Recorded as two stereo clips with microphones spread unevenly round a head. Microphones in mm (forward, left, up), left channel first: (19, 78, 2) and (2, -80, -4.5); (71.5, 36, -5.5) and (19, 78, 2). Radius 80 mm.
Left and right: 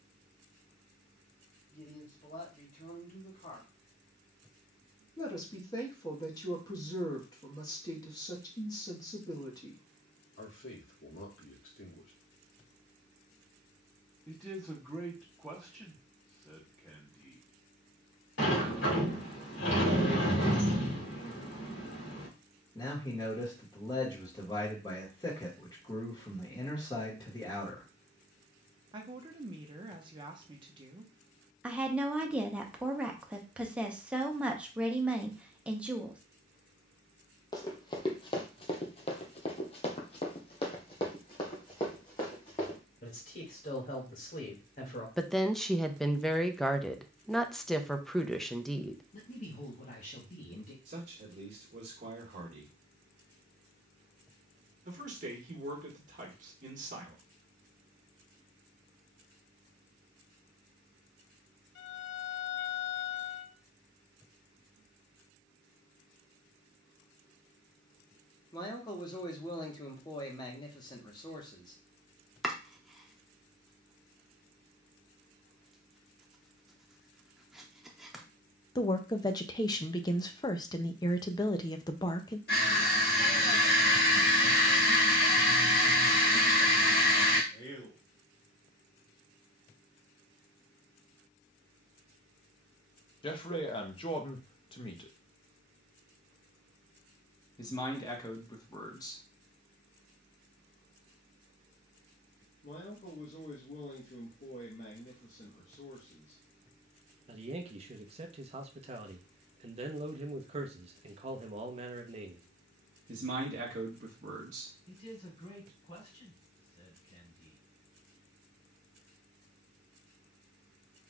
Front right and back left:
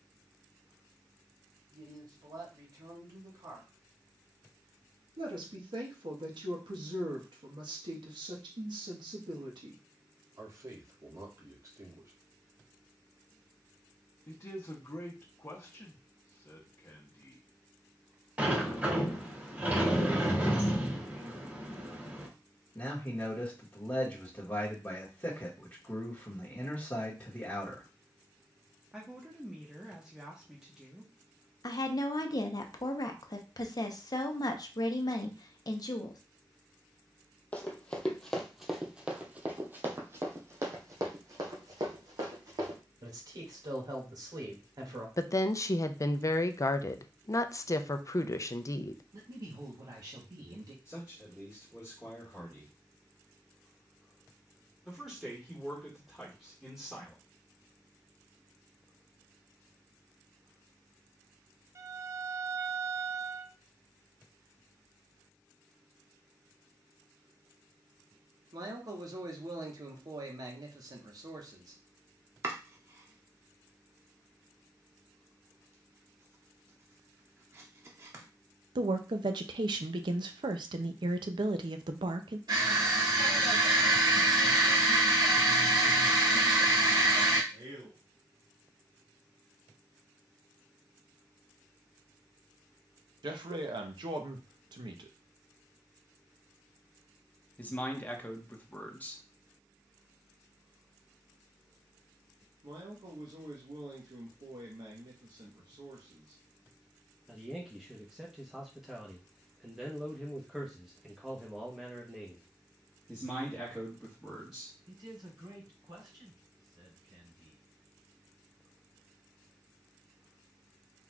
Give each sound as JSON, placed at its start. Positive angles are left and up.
{"t": 1.7, "sound": "a man speaking", "azimuth_deg": 125, "distance_m": 2.5}
{"t": 5.2, "sound": "a woman speaking", "azimuth_deg": 155, "distance_m": 1.2}
{"t": 10.4, "sound": "a man speaking", "azimuth_deg": 105, "distance_m": 2.0}
{"t": 14.3, "sound": "a man speaking", "azimuth_deg": -5, "distance_m": 1.1}
{"t": 18.4, "sound": "a sliding door", "azimuth_deg": 75, "distance_m": 2.5}
{"t": 22.8, "sound": "a man speaking", "azimuth_deg": 20, "distance_m": 1.4}
{"t": 28.9, "sound": "a woman speaking", "azimuth_deg": -130, "distance_m": 0.9}
{"t": 31.6, "sound": "a woman speaking", "azimuth_deg": -15, "distance_m": 0.8}
{"t": 37.5, "sound": "running footsteps", "azimuth_deg": 30, "distance_m": 1.4}
{"t": 43.0, "sound": "a man speaking", "azimuth_deg": 125, "distance_m": 1.8}
{"t": 45.2, "sound": "a woman speaking", "azimuth_deg": -5, "distance_m": 0.5}
{"t": 49.1, "sound": "a man speaking", "azimuth_deg": 120, "distance_m": 1.0}
{"t": 50.9, "sound": "a man speaking", "azimuth_deg": -135, "distance_m": 1.5}
{"t": 54.9, "sound": "a man speaking", "azimuth_deg": -130, "distance_m": 1.4}
{"t": 61.8, "sound": "a violin", "azimuth_deg": 95, "distance_m": 0.6}
{"t": 68.5, "sound": "a man speaking", "azimuth_deg": 145, "distance_m": 1.0}
{"t": 72.4, "sound": "chopping", "azimuth_deg": 175, "distance_m": 0.6}
{"t": 78.8, "sound": "a woman speaking", "azimuth_deg": 150, "distance_m": 0.5}
{"t": 82.5, "sound": "crushing", "azimuth_deg": 120, "distance_m": 1.8}
{"t": 87.5, "sound": "a man speaking", "azimuth_deg": 155, "distance_m": 2.0}
{"t": 93.2, "sound": "a man speaking", "azimuth_deg": 145, "distance_m": 0.8}
{"t": 97.6, "sound": "a man speaking", "azimuth_deg": 20, "distance_m": 1.1}
{"t": 102.6, "sound": "a man speaking", "azimuth_deg": 130, "distance_m": 1.0}
{"t": 107.3, "sound": "a man speaking", "azimuth_deg": -130, "distance_m": 0.7}
{"t": 113.1, "sound": "a man speaking", "azimuth_deg": -125, "distance_m": 1.0}
{"t": 114.9, "sound": "a man speaking", "azimuth_deg": 140, "distance_m": 3.5}